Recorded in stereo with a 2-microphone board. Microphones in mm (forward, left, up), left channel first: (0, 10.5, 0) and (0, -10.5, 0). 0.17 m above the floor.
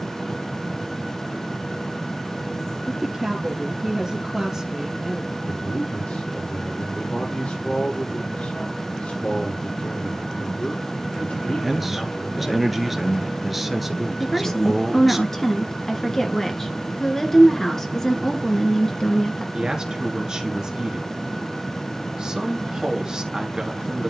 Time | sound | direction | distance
2.9 | a woman speaking | 20° right (ahead or behind) | 3.5 m
5.3 | a man speaking | 75° left (ahead or behind) | 4 m
11.6 | a man speaking | 5° right (ahead or behind) | 2.5 m
14.2 | a woman speaking | 20° left (ahead or behind) | 2.5 m
19.5 | a man speaking | 35° right (ahead or behind) | 2.5 m